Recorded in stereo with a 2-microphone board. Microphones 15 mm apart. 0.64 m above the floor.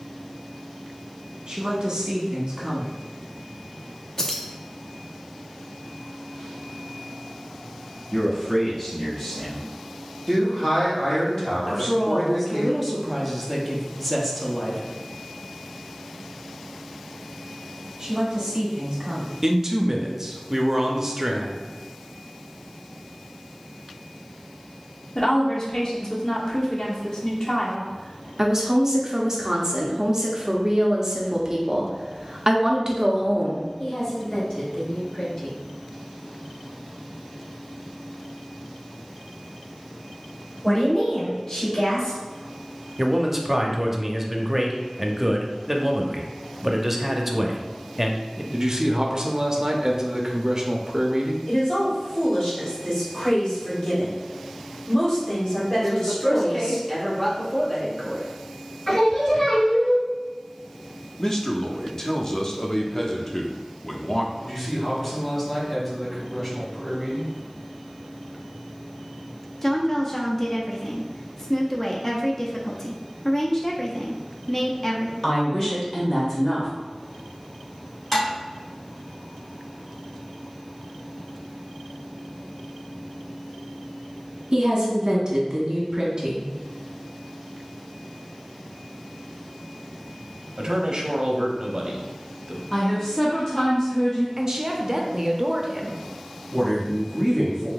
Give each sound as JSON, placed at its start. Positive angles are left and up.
{"t": 1.5, "sound": "a woman speaking", "side_deg": -45, "distance_m": 1.4}
{"t": 4.2, "sound": "keys jangling", "side_deg": 35, "distance_m": 0.7}
{"t": 8.1, "sound": "a man speaking", "side_deg": 35, "distance_m": 1.3}
{"t": 10.3, "sound": "a man speaking", "side_deg": 30, "distance_m": 1.4}
{"t": 11.7, "sound": "a woman speaking", "side_deg": 10, "distance_m": 0.9}
{"t": 18.0, "sound": "a woman speaking", "side_deg": -40, "distance_m": 1.8}
{"t": 19.4, "sound": "a man speaking", "side_deg": -25, "distance_m": 0.6}
{"t": 25.1, "sound": "a woman speaking", "side_deg": 40, "distance_m": 1.1}
{"t": 28.4, "sound": "a woman speaking", "side_deg": -25, "distance_m": 0.6}
{"t": 33.8, "sound": "a woman speaking", "side_deg": 65, "distance_m": 1.8}
{"t": 40.6, "sound": "a woman speaking", "side_deg": 40, "distance_m": 2.0}
{"t": 43.0, "sound": "a man speaking", "side_deg": -15, "distance_m": 0.7}
{"t": 48.5, "sound": "a man speaking", "side_deg": -35, "distance_m": 0.7}
{"t": 51.5, "sound": "a woman speaking", "side_deg": 50, "distance_m": 1.8}
{"t": 55.8, "sound": "a man speaking", "side_deg": 15, "distance_m": 1.6}
{"t": 58.9, "sound": "singing", "side_deg": 30, "distance_m": 1.6}
{"t": 61.2, "sound": "a man speaking", "side_deg": 30, "distance_m": 0.7}
{"t": 64.4, "sound": "a man speaking", "side_deg": 15, "distance_m": 1.6}
{"t": 69.6, "sound": "a woman speaking", "side_deg": 25, "distance_m": 0.5}
{"t": 75.2, "sound": "a woman speaking", "side_deg": 30, "distance_m": 1.9}
{"t": 78.1, "sound": "dishes clattering", "side_deg": 15, "distance_m": 2.0}
{"t": 84.5, "sound": "a woman speaking", "side_deg": -40, "distance_m": 1.4}
{"t": 90.6, "sound": "a man speaking", "side_deg": -50, "distance_m": 0.8}
{"t": 92.7, "sound": "a woman speaking", "side_deg": 35, "distance_m": 0.8}
{"t": 94.4, "sound": "a woman speaking", "side_deg": -30, "distance_m": 0.6}
{"t": 96.5, "sound": "a woman speaking", "side_deg": 20, "distance_m": 1.2}